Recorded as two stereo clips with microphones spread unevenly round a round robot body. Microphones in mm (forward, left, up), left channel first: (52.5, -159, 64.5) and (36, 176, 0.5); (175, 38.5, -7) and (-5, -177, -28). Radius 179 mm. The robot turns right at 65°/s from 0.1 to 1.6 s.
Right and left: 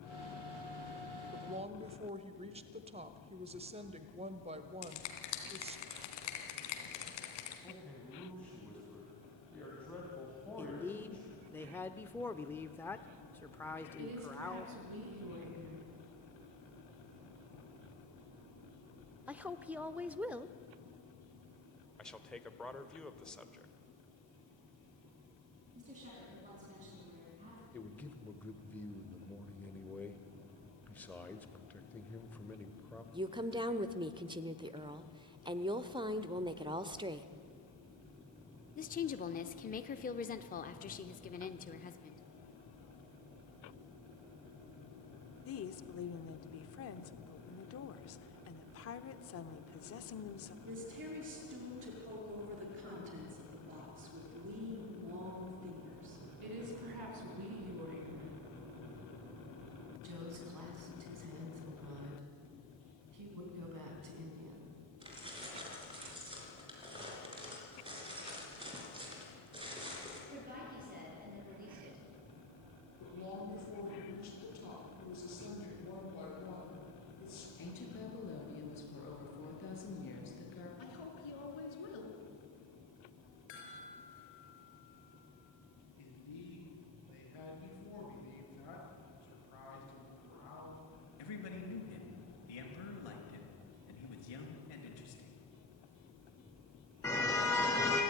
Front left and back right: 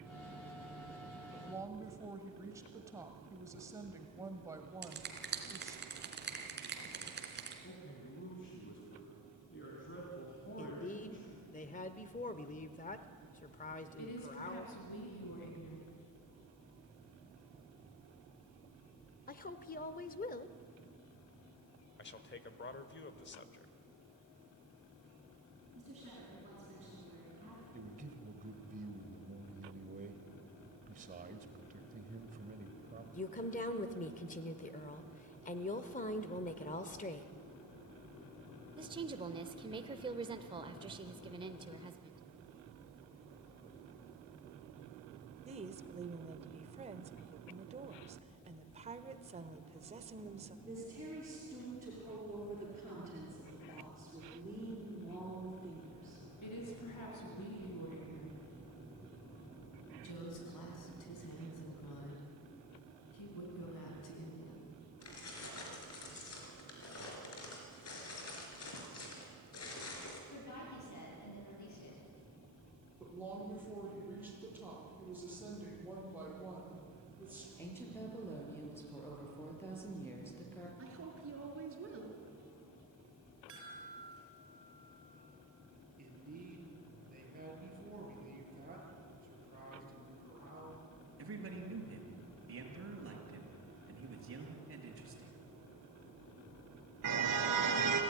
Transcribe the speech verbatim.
But long before he reached the top, he was ascending one by one. His... Indeed, they had before believed that, surprised in corrals. I hope he always will. I shall take a broader view of the subject. Mister Shepard once mentioned the word habit. It would give him a good view in the morning anyway. Besides, protecting him from any problem. You come down with me, continued the Earl, and you'll find we'll make it all straight. This changeableness can make her feel resentful after she has given in to her husband. These, believing them to be friends, open the doors, and the pirates, suddenly possessing themselves. Miss Terry stooped to pull over the contents of the box with lean, long fingers. It is perhaps we who are ignorant. Joe's clasped his hands in blood. He would go back to India. Goodbye, he said, and then released it. But long before he reached the top, he was ascending one by one. It's ancient Babylonians for over four thousand years. The guard. I hope he always will. Indeed, they had before believed that. Surprised in the crowd. Everybody knew him. The Emperor liked him, and he was young and interesting.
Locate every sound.
1.3 s a woman speaking: 135° left, 1.2 m; by 5.8 s 155° left, 1.2 m
4.8 s a finger snap: 80° right, 3 m
7.6 s a man speaking: 5° left, 3.5 m
10.6 s a man speaking: 10° left, 0.8 m
14.0 s a woman speaking: 75° left, 4.5 m
19.3 s a woman speaking: 40° left, 0.8 m
22.0 s a man speaking: 10° left, 1.4 m
25.8 s a woman speaking: 160° left, 4.5 m
27.7 s a man speaking: straight behind, 1.4 m
33.1 s a woman speaking: 85° left, 0.9 m
38.8 s a woman speaking: 140° right, 0.9 m
45.5 s a woman speaking: 105° right, 1.0 m
50.6 s a woman speaking: 150° left, 5.5 m
56.4 s a woman speaking: 90° left, 5 m
60.0 s a woman speaking: 75° left, 4 m
65.0 s keys jangling: 20° left, 5 m
70.3 s a woman speaking: 30° left, 9.5 m
73.0 s a woman speaking: 45° right, 10 m
77.6 s a woman speaking: 30° right, 6.5 m
80.8 s a woman speaking: 90° right, 5.5 m
83.5 s a chime: 95° right, 6 m
86.0 s a man speaking: 70° right, 7.5 m
91.2 s a man speaking: 90° right, 5.5 m
97.0 s a car horn: 170° right, 2 m